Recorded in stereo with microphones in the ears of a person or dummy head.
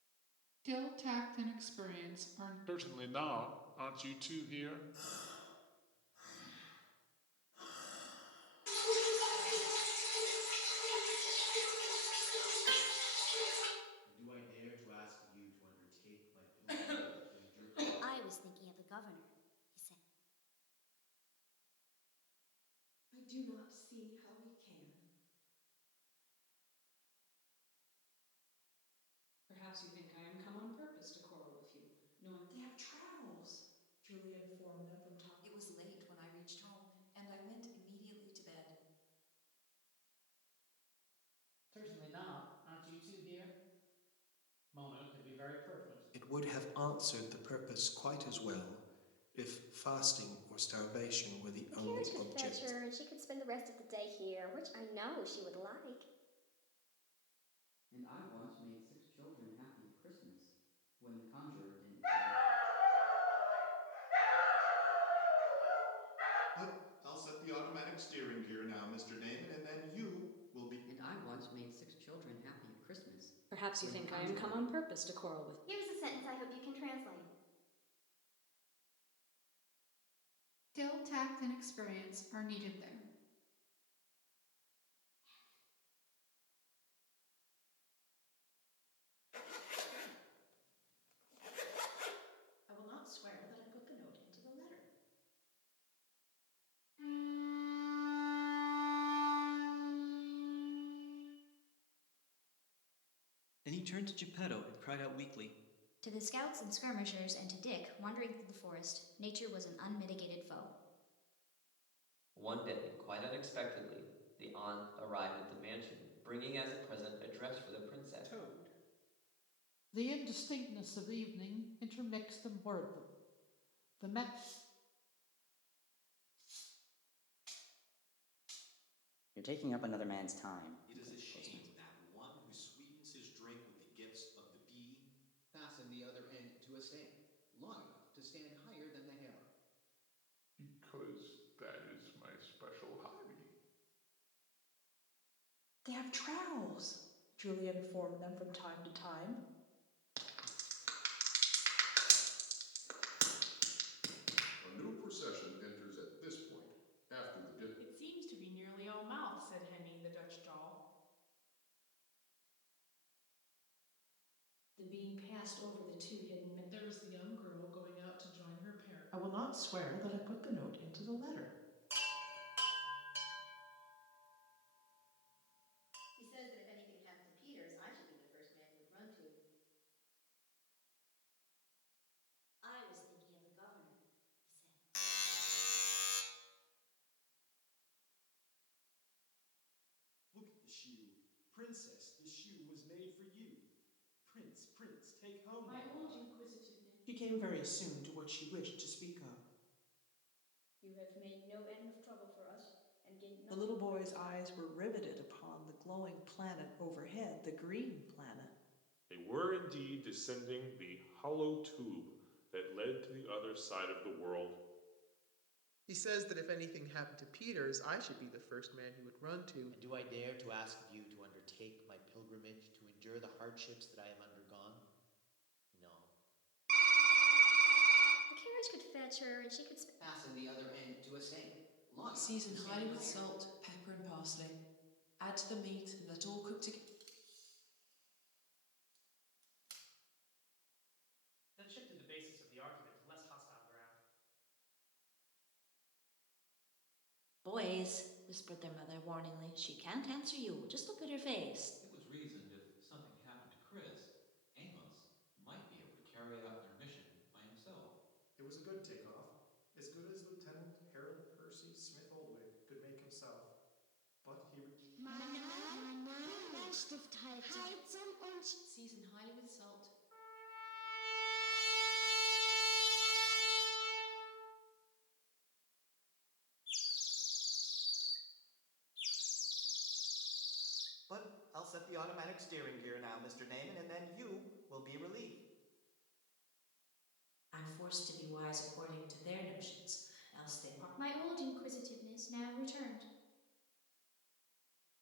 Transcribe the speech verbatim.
Skill, tact, and experience are Certainly not. Aren't you two here? Do I dare to ask you to undertake my pilgrimage to Jerusalem? I was thinking of the governor, he said. I do not see how we can. Perhaps you think I am come on purpose to quarrel with you, knowing they have travels, Julia informed them from top. It was late when I reached home, and I went immediately to bed. Certainly not. Aren't you two here? Mona could be very perfect. It would have answered the purpose quite as well if fasting or starvation were the only object. Karen could fetch her, and she could spend the rest of the day here, which I know she would like. And I once made six children happy at Christmas when the conjurer didn't. I'll set the automatic steering gear now, Mister Damon, and then you will be. And I once made six children happy at Christmas. Perhaps you when think I am come on purpose to quarrel with. Here's a sentence I hope you can translate. Skill, tact, and experience are needed there. I will not swear that I put the note into the letter. Then he turned to Geppetto and cried out weakly. To the scouts and skirmishers and to Dick, wandering through the forest, nature was an unmitigated foe. One day, quite unexpectedly, the aunt arrived at the mansion, bringing as a present a dress for the princess. Toad. The indistinctness of evening intermixed and blurred them. The next... You're taking up another man's time. It is a shame that one who sweetens his drink with the gifts of the bee fasten the other end to a stake, long enough to stand higher than the hair. Because that is my special hobby. They have trowels, Julia informed them from time to time. A new procession enters at this point, after the dinner. It seems to be nearly all mouth, said Henny, the Dutch doll. The bee passed over the two hidden men. There was the young girl going out to join her parents. I will not swear that I put the note into the letter. He says that if anything happened to Peters, I should be the first man he would run to. I was thinking of the governor, he said. Look at the shoe. Princess, the shoe was made for you. Prince, Prince, take home my old inquisitiveness. She came very soon to what she wished to speak of. You have made no end of trouble for us, and gained nothing. The little boy's eyes were riveted upon the glowing planet overhead, the green planet. They were indeed descending the hollow tube that led to the other side of the world. He says that if anything happened to Peters, I should be the first man he would run to. And do I dare to ask of you to undertake my pilgrimage, to endure the hardships that I have undergone? No. The carriage could fetch her, and she could sp- fasten the other end to a stake. Long Season high with salt, pepper, and parsley. Add to the meat, and let all cook together. That shifted the basis of the argument to less hostile ground. Boys, whispered their mother warningly, she can't answer you. Just look at her face. It was reasoned if something happened to Chris, Amos might be able to carry out their mission by himself. It was a good takeoff, as good as Lieutenant Harold Percy Smith Oldwick could make himself. But he reached. Season highly with salt. But I'll set the automatic steering gear now, Mister Damon, and then you will be relieved. I'm forced to be wise according to their notions, else they part. My old inquisitiveness now returned.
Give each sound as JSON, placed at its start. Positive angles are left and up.
{"t": 0.7, "sound": "a woman speaking", "side_deg": -40, "distance_m": 1.0}
{"t": 2.7, "sound": "a man speaking", "side_deg": 0, "distance_m": 0.7}
{"t": 4.9, "sound": "a gasp", "side_deg": 75, "distance_m": 1.3}
{"t": 8.7, "sound": "dripping", "side_deg": 55, "distance_m": 3.0}
{"t": 12.7, "sound": "a guitar", "side_deg": -20, "distance_m": 1.0}
{"t": 14.1, "sound": "a man speaking", "side_deg": 40, "distance_m": 1.9}
{"t": 16.7, "sound": "a cough", "side_deg": 65, "distance_m": 3.0}
{"t": 18.0, "sound": "a woman speaking", "side_deg": 75, "distance_m": 0.7}
{"t": 23.1, "sound": "a woman speaking", "side_deg": 80, "distance_m": 3.0}
{"t": 29.5, "sound": "a woman speaking", "side_deg": 60, "distance_m": 2.5}
{"t": 32.5, "sound": "a woman speaking", "side_deg": 80, "distance_m": 3.0}
{"t": 35.4, "sound": "a woman speaking", "side_deg": 80, "distance_m": 2.5}
{"t": 41.7, "sound": "a man speaking", "side_deg": -5, "distance_m": 1.5}
{"t": 46.1, "sound": "a man speaking", "side_deg": 75, "distance_m": 0.9}
{"t": 51.7, "sound": "a woman speaking", "side_deg": -10, "distance_m": 0.6}
{"t": 57.9, "sound": "a man speaking", "side_deg": 40, "distance_m": 1.5}
{"t": 62.0, "sound": "a dog barking", "side_deg": 50, "distance_m": 1.6}
{"t": 66.5, "sound": "a man speaking", "side_deg": 65, "distance_m": 1.9}
{"t": 70.9, "sound": "a man speaking", "side_deg": 50, "distance_m": 1.3}
{"t": 73.5, "sound": "a woman speaking", "side_deg": -20, "distance_m": 0.6}
{"t": 75.7, "sound": "a woman speaking", "side_deg": 15, "distance_m": 1.5}
{"t": 80.8, "sound": "a woman speaking", "side_deg": 50, "distance_m": 1.1}
{"t": 85.2, "sound": "whispering", "side_deg": 10, "distance_m": 4.5}
{"t": 89.3, "sound": "a zipper", "side_deg": 40, "distance_m": 0.6}
{"t": 92.7, "sound": "a woman speaking", "side_deg": 85, "distance_m": 3.0}
{"t": 97.0, "sound": "a flute", "side_deg": 65, "distance_m": 2.5}
{"t": 103.7, "sound": "a man speaking", "side_deg": 55, "distance_m": 0.7}
{"t": 106.0, "sound": "a woman speaking", "side_deg": 75, "distance_m": 0.9}
{"t": 112.4, "sound": "a man speaking", "side_deg": -5, "distance_m": 2.0}
{"t": 118.2, "sound": "a man speaking", "side_deg": 45, "distance_m": 1.4}
{"t": 119.9, "sound": "a man speaking", "side_deg": 25, "distance_m": 0.5}
{"t": 124.3, "sound": "tearing paper", "side_deg": 5, "distance_m": 3.0}
{"t": 129.4, "sound": "a man speaking", "side_deg": 20, "distance_m": 0.5}
{"t": 130.9, "sound": "a man speaking", "side_deg": 70, "distance_m": 2.5}
{"t": 135.5, "sound": "a man speaking", "side_deg": -10, "distance_m": 1.2}
{"t": 140.6, "sound": "a man speaking", "side_deg": -10, "distance_m": 1.2}
{"t": 145.8, "sound": "a woman speaking", "side_deg": 20, "distance_m": 0.8}
{"t": 150.2, "sound": "a crack", "side_deg": -15, "distance_m": 1.0}
{"t": 154.6, "sound": "a man speaking", "side_deg": 65, "distance_m": 1.6}
{"t": 157.8, "sound": "a woman speaking", "side_deg": 70, "distance_m": 1.9}
{"t": 164.8, "sound": "a woman speaking", "side_deg": 85, "distance_m": 3.5}
{"t": 166.7, "sound": "a woman speaking", "side_deg": 45, "distance_m": 1.7}
{"t": 169.1, "sound": "a woman speaking", "side_deg": -15, "distance_m": 1.4}
{"t": 171.9, "sound": "a chime", "side_deg": -10, "distance_m": 1.1}
{"t": 176.2, "sound": "a woman speaking", "side_deg": 35, "distance_m": 4.0}
{"t": 182.6, "sound": "a woman speaking", "side_deg": 80, "distance_m": 4.5}
{"t": 184.9, "sound": "a buzzer", "side_deg": 55, "distance_m": 0.8}
{"t": 190.3, "sound": "a man speaking", "side_deg": 40, "distance_m": 1.4}
{"t": 195.6, "sound": "a woman speaking", "side_deg": 5, "distance_m": 3.5}
{"t": 197.1, "sound": "a woman speaking", "side_deg": 30, "distance_m": 1.1}
{"t": 200.8, "sound": "a woman speaking", "side_deg": 30, "distance_m": 1.8}
{"t": 203.5, "sound": "a woman speaking", "side_deg": 45, "distance_m": 0.8}
{"t": 209.1, "sound": "a man speaking", "side_deg": 0, "distance_m": 0.8}
{"t": 215.9, "sound": "a woman speaking", "side_deg": -65, "distance_m": 0.5}
{"t": 219.7, "sound": "a man speaking", "side_deg": -30, "distance_m": 0.8}
{"t": 226.7, "sound": "typing on a keyboard", "side_deg": -30, "distance_m": 1.0}
{"t": 228.3, "sound": "a woman speaking", "side_deg": 65, "distance_m": 0.8}
{"t": 230.0, "sound": "a man speaking", "side_deg": 20, "distance_m": 2.5}
{"t": 232.2, "sound": "a woman speaking", "side_deg": 85, "distance_m": 1.7}
{"t": 236.9, "sound": "tape being pulled", "side_deg": -20, "distance_m": 1.0}
{"t": 241.6, "sound": "a man speaking", "side_deg": 15, "distance_m": 2.5}
{"t": 247.4, "sound": "a woman speaking", "side_deg": -5, "distance_m": 0.9}
{"t": 251.8, "sound": "a man speaking", "side_deg": 25, "distance_m": 3.0}
{"t": 258.4, "sound": "a man speaking", "side_deg": 70, "distance_m": 2.5}
{"t": 264.8, "sound": "a cupboard door", "side_deg": -15, "distance_m": 0.5}
{"t": 268.6, "sound": "a woman speaking", "side_deg": 60, "distance_m": 2.0}
{"t": 270.1, "sound": "a trumpet", "side_deg": 25, "distance_m": 4.0}
{"t": 276.7, "sound": "a bird", "side_deg": 55, "distance_m": 0.5}
{"t": 281.1, "sound": "a man speaking", "side_deg": -15, "distance_m": 0.9}
{"t": 287.5, "sound": "a woman speaking", "side_deg": 75, "distance_m": 1.9}
{"t": 291.0, "sound": "a woman speaking", "side_deg": 50, "distance_m": 1.9}